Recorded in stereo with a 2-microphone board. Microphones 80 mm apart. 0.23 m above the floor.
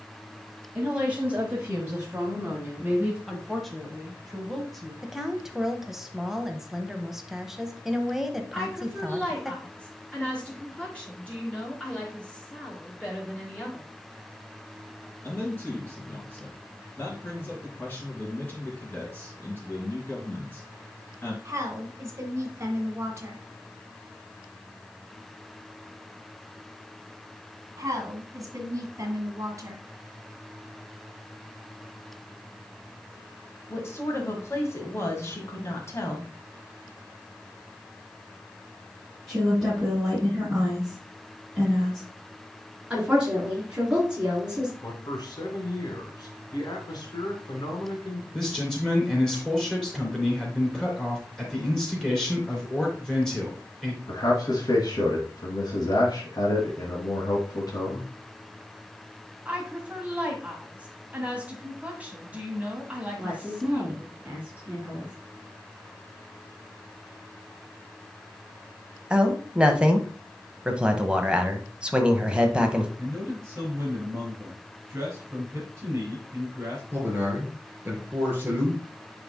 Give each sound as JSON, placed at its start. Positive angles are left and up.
{"t": 0.8, "sound": "a woman speaking", "side_deg": -20, "distance_m": 1.4}
{"t": 3.3, "sound": "a woman speaking", "side_deg": 0, "distance_m": 1.3}
{"t": 5.0, "sound": "a woman speaking", "side_deg": -5, "distance_m": 1.0}
{"t": 8.5, "sound": "a woman speaking", "side_deg": 15, "distance_m": 3.5}
{"t": 15.2, "sound": "a man speaking", "side_deg": 25, "distance_m": 3.0}
{"t": 21.4, "sound": "a woman speaking", "side_deg": -40, "distance_m": 2.0}
{"t": 27.8, "sound": "a woman speaking", "side_deg": -45, "distance_m": 2.0}
{"t": 33.7, "sound": "a woman speaking", "side_deg": 35, "distance_m": 1.8}
{"t": 39.3, "sound": "a woman speaking", "side_deg": 0, "distance_m": 4.5}
{"t": 42.9, "sound": "a woman speaking", "side_deg": -15, "distance_m": 3.5}
{"t": 44.8, "sound": "a man speaking", "side_deg": 60, "distance_m": 2.5}
{"t": 48.3, "sound": "a man speaking", "side_deg": 5, "distance_m": 3.5}
{"t": 54.1, "sound": "a man speaking", "side_deg": 55, "distance_m": 1.9}
{"t": 59.5, "sound": "a woman speaking", "side_deg": -20, "distance_m": 1.9}
{"t": 63.2, "sound": "a woman speaking", "side_deg": -20, "distance_m": 2.5}
{"t": 69.1, "sound": "a man speaking", "side_deg": -15, "distance_m": 1.1}
{"t": 73.0, "sound": "a man speaking", "side_deg": -30, "distance_m": 3.5}
{"t": 76.9, "sound": "a man speaking", "side_deg": -30, "distance_m": 5.0}